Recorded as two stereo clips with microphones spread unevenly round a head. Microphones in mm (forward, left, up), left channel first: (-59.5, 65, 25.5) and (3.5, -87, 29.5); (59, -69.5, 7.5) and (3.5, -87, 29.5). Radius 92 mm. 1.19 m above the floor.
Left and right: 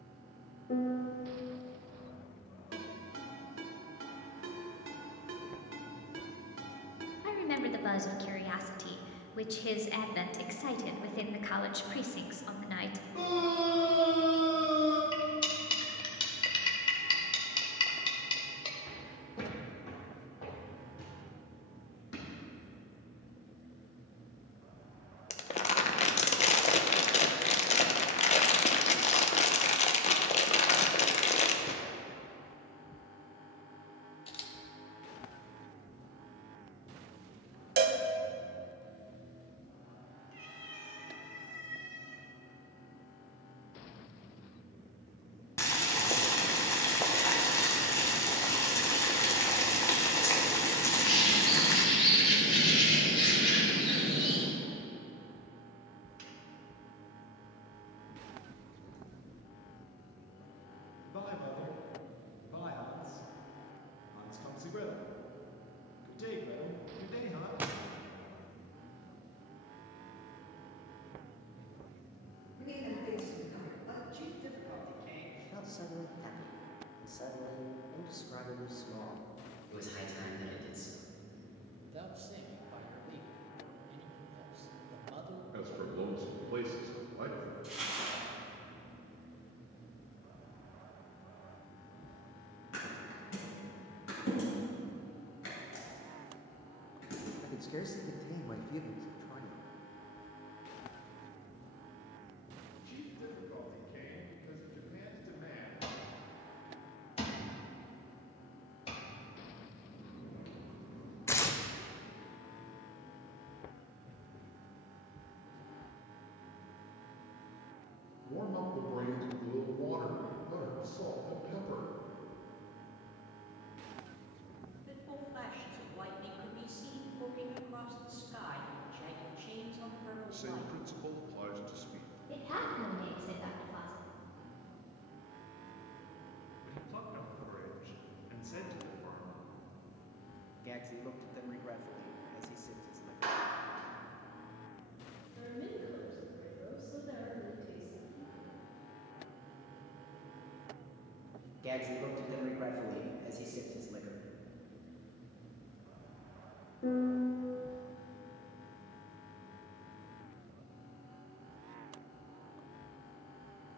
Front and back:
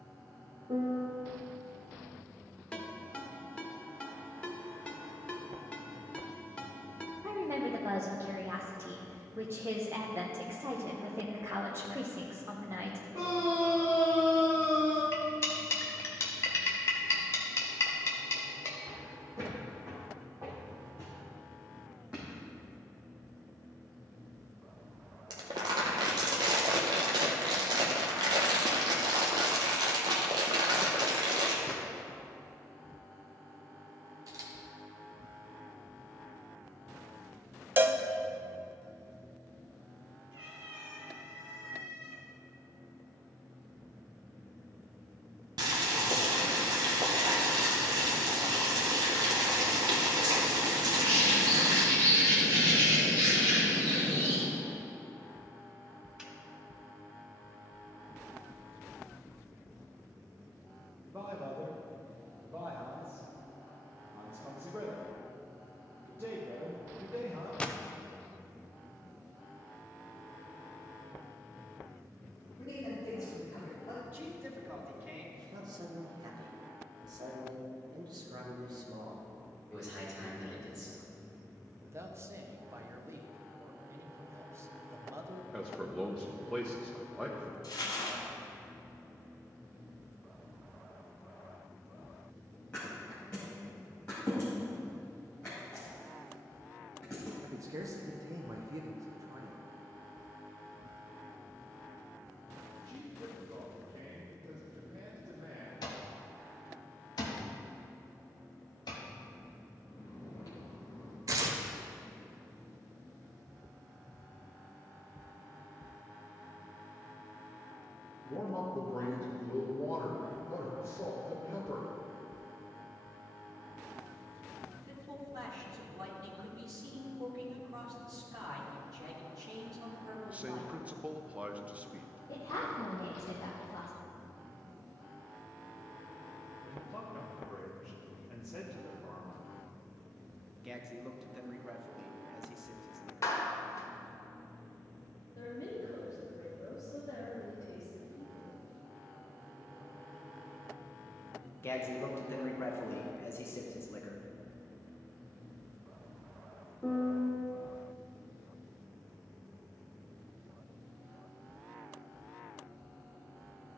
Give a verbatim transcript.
I remember the buzz of curiosity which his advent excited within the college precincts on the night. Bye, Mother. Bye, Hans. Hans comes he will. Good day, brother. Good day, Hans. Me and thanks for coming. Uh, Chief difficulty came. She felt suddenly happy. Suddenly indescribably small. It was high time that I did so. Without saying by your leave or anyone else, the mother... As for lonesome places, I like them. I could scarcely contain my feelings of triumph. Chief difficulty came because of Japan's demand. Warm up the brains with a little water, butter, salt, and pepper. Fitful flashes of lightning could be seen forking across the sky like jagged chains of purple light. The same principle applies to speed. It hath no name, said Doctor Fawcett. But he plucked up courage and said to the farmer, Gagsby looked at them regretfully as he sipped his liquor. There are many colors of rainbows, so that our blue tastes like blue. Gagsby looked at them regretfully as he sipped his liquor.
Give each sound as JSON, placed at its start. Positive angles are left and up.
{"t": 0.7, "sound": "a piano", "azimuth_deg": 160, "distance_m": 0.7}
{"t": 2.7, "sound": "a ringtone", "azimuth_deg": -65, "distance_m": 1.4}
{"t": 7.2, "sound": "a woman speaking", "azimuth_deg": 120, "distance_m": 0.7}
{"t": 13.1, "sound": "a scream", "azimuth_deg": 135, "distance_m": 3.0}
{"t": 15.1, "sound": "cutlery clinking", "azimuth_deg": 75, "distance_m": 0.6}
{"t": 18.9, "sound": "footsteps", "azimuth_deg": 180, "distance_m": 3.0}
{"t": 25.3, "sound": "crumpling", "azimuth_deg": 165, "distance_m": 0.5}
{"t": 31.7, "sound": "a gunshot", "azimuth_deg": 75, "distance_m": 0.8}
{"t": 34.3, "sound": "a camera shutter", "azimuth_deg": 155, "distance_m": 0.8}
{"t": 37.8, "sound": "a cowbell", "azimuth_deg": -100, "distance_m": 0.7}
{"t": 40.3, "sound": "a cat meowing", "azimuth_deg": 145, "distance_m": 1.8}
{"t": 45.6, "sound": "boiling", "azimuth_deg": -175, "distance_m": 1.0}
{"t": 50.9, "sound": "a bird", "azimuth_deg": 170, "distance_m": 2.5}
{"t": 56.2, "sound": "a squeak", "azimuth_deg": -100, "distance_m": 1.8}
{"t": 57.7, "sound": "footsteps", "azimuth_deg": 160, "distance_m": 2.0}
{"t": 61.0, "sound": "a man speaking", "azimuth_deg": 120, "distance_m": 0.8}
{"t": 67.6, "sound": "a gunshot", "azimuth_deg": 5, "distance_m": 0.5}
{"t": 72.6, "sound": "a woman speaking", "azimuth_deg": 70, "distance_m": 2.0}
{"t": 74.0, "sound": "a man speaking", "azimuth_deg": -105, "distance_m": 2.0}
{"t": 75.3, "sound": "a man speaking", "azimuth_deg": 175, "distance_m": 1.1}
{"t": 79.7, "sound": "a man speaking", "azimuth_deg": 110, "distance_m": 3.0}
{"t": 81.8, "sound": "a man speaking", "azimuth_deg": -115, "distance_m": 1.0}
{"t": 85.5, "sound": "a man speaking", "azimuth_deg": -75, "distance_m": 1.0}
{"t": 87.6, "sound": "crumpling", "azimuth_deg": 20, "distance_m": 1.7}
{"t": 92.7, "sound": "a thud", "azimuth_deg": 110, "distance_m": 2.5}
{"t": 97.4, "sound": "a man speaking", "azimuth_deg": 165, "distance_m": 0.6}
{"t": 102.7, "sound": "a man speaking", "azimuth_deg": 140, "distance_m": 0.9}
{"t": 105.8, "sound": "an alarm clock", "azimuth_deg": 50, "distance_m": 0.8}
{"t": 109.8, "sound": "snoring", "azimuth_deg": 75, "distance_m": 1.5}
{"t": 111.3, "sound": "tearing paper", "azimuth_deg": 175, "distance_m": 0.6}
{"t": 118.2, "sound": "a man speaking", "azimuth_deg": 75, "distance_m": 1.2}
{"t": 124.9, "sound": "a man speaking", "azimuth_deg": -145, "distance_m": 1.9}
{"t": 130.3, "sound": "a man speaking", "azimuth_deg": -95, "distance_m": 0.8}
{"t": 132.3, "sound": "a woman speaking", "azimuth_deg": 35, "distance_m": 0.9}
{"t": 136.7, "sound": "a man speaking", "azimuth_deg": 95, "distance_m": 1.1}
{"t": 140.6, "sound": "a man speaking", "azimuth_deg": 70, "distance_m": 0.6}
{"t": 143.2, "sound": "a clap", "azimuth_deg": -10, "distance_m": 1.4}
{"t": 145.3, "sound": "a woman speaking", "azimuth_deg": 35, "distance_m": 1.8}
{"t": 151.6, "sound": "a man speaking", "azimuth_deg": 5, "distance_m": 0.9}
{"t": 156.8, "sound": "a piano", "azimuth_deg": 115, "distance_m": 0.8}